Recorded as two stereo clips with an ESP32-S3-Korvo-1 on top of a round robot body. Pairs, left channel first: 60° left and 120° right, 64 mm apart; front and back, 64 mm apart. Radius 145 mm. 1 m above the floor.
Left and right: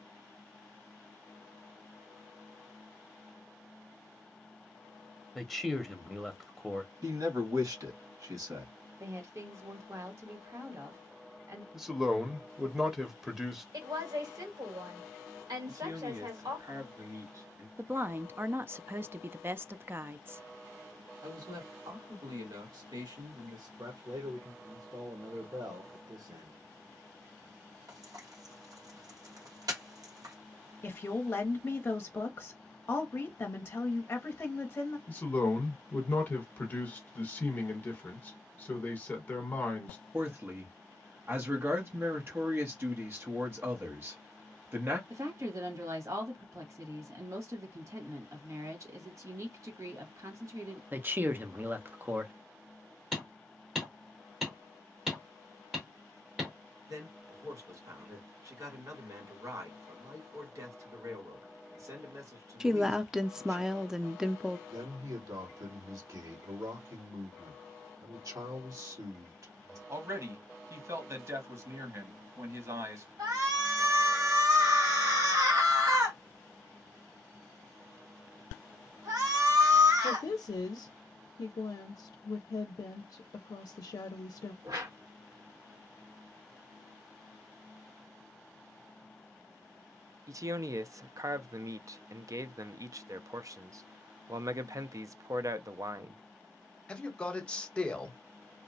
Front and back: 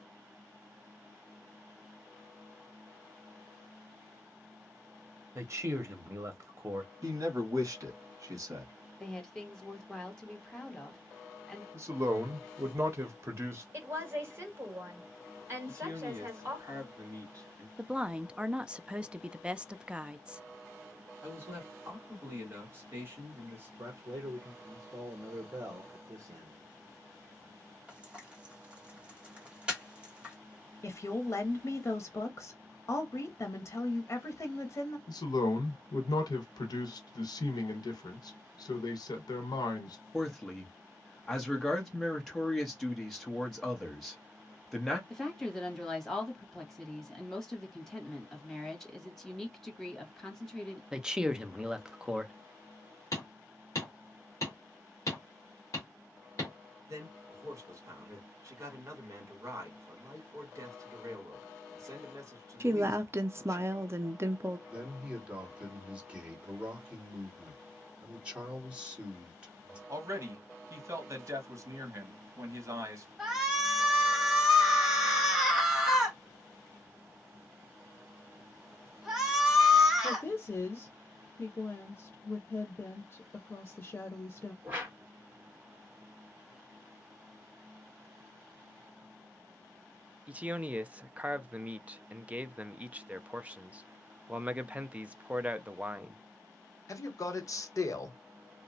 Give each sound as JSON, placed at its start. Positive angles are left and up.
{"t": 5.3, "sound": "a man speaking", "azimuth_deg": 150, "distance_m": 0.8}
{"t": 7.0, "sound": "a man speaking", "azimuth_deg": -145, "distance_m": 1.5}
{"t": 9.0, "sound": "a woman speaking", "azimuth_deg": -85, "distance_m": 1.1}
{"t": 11.7, "sound": "a man speaking", "azimuth_deg": 160, "distance_m": 0.9}
{"t": 13.7, "sound": "a woman speaking", "azimuth_deg": -130, "distance_m": 1.7}
{"t": 15.7, "sound": "a man speaking", "azimuth_deg": -145, "distance_m": 2.0}
{"t": 17.8, "sound": "a woman speaking", "azimuth_deg": -120, "distance_m": 0.5}
{"t": 21.2, "sound": "a man speaking", "azimuth_deg": -125, "distance_m": 1.4}
{"t": 23.8, "sound": "a man speaking", "azimuth_deg": -145, "distance_m": 0.9}
{"t": 27.9, "sound": "frying", "azimuth_deg": -105, "distance_m": 1.4}
{"t": 30.8, "sound": "a woman speaking", "azimuth_deg": 15, "distance_m": 0.8}
{"t": 35.1, "sound": "a man speaking", "azimuth_deg": 0, "distance_m": 0.9}
{"t": 40.1, "sound": "a man speaking", "azimuth_deg": -85, "distance_m": 0.9}
{"t": 45.1, "sound": "a woman speaking", "azimuth_deg": -85, "distance_m": 1.4}
{"t": 50.9, "sound": "a man speaking", "azimuth_deg": -110, "distance_m": 0.7}
{"t": 53.1, "sound": "hammering", "azimuth_deg": -35, "distance_m": 0.8}
{"t": 56.9, "sound": "a man speaking", "azimuth_deg": -145, "distance_m": 1.8}
{"t": 62.6, "sound": "a woman speaking", "azimuth_deg": 160, "distance_m": 0.5}
{"t": 64.7, "sound": "a man speaking", "azimuth_deg": -110, "distance_m": 1.7}
{"t": 69.9, "sound": "a man speaking", "azimuth_deg": -150, "distance_m": 1.5}
{"t": 73.2, "sound": "a shout", "azimuth_deg": -100, "distance_m": 1.8}
{"t": 80.0, "sound": "a woman speaking", "azimuth_deg": 50, "distance_m": 0.5}
{"t": 84.6, "sound": "a whoosh", "azimuth_deg": -120, "distance_m": 1.8}
{"t": 90.3, "sound": "a man speaking", "azimuth_deg": -115, "distance_m": 0.5}
{"t": 96.9, "sound": "a man speaking", "azimuth_deg": -10, "distance_m": 1.0}